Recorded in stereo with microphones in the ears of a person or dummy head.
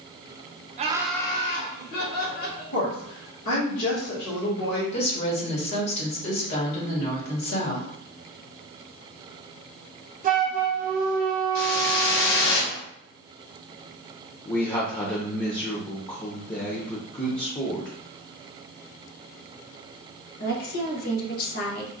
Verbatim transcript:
Of course. I'm just such a little boy. This resinous substance is found in the north and south. We have had a miserable cold day, but good sport. Lexi and Xander decide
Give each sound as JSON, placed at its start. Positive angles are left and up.
{"t": 0.8, "sound": "laughter", "side_deg": -35, "distance_m": 0.6}
{"t": 2.7, "sound": "a woman speaking", "side_deg": 60, "distance_m": 1.8}
{"t": 4.9, "sound": "a woman speaking", "side_deg": 65, "distance_m": 2.0}
{"t": 10.2, "sound": "a flute", "side_deg": -40, "distance_m": 0.6}
{"t": 11.6, "sound": "a whoosh", "side_deg": 80, "distance_m": 1.2}
{"t": 14.4, "sound": "a man speaking", "side_deg": 25, "distance_m": 0.7}
{"t": 20.4, "sound": "a woman speaking", "side_deg": 50, "distance_m": 1.1}